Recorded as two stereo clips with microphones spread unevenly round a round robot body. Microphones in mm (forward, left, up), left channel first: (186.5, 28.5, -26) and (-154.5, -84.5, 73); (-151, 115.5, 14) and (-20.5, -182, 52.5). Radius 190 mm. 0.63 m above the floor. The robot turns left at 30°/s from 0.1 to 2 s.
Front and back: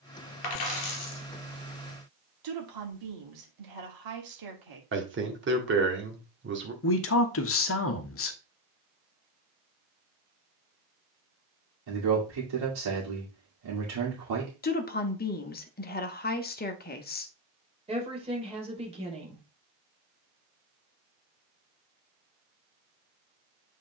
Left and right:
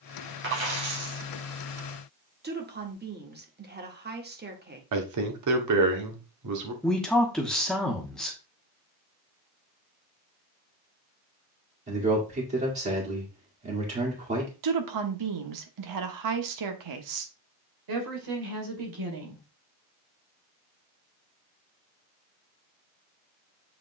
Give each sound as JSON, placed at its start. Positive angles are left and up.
{"t": 0.4, "sound": "a dropped coin", "azimuth_deg": -5, "distance_m": 2.5}
{"t": 2.4, "sound": "a woman speaking", "azimuth_deg": -130, "distance_m": 2.0}
{"t": 4.9, "sound": "a man speaking", "azimuth_deg": -95, "distance_m": 1.8}
{"t": 6.8, "sound": "a man speaking", "azimuth_deg": 30, "distance_m": 1.0}
{"t": 11.9, "sound": "a man speaking", "azimuth_deg": -125, "distance_m": 2.5}
{"t": 14.6, "sound": "a woman speaking", "azimuth_deg": -35, "distance_m": 1.1}
{"t": 17.9, "sound": "a woman speaking", "azimuth_deg": -85, "distance_m": 3.0}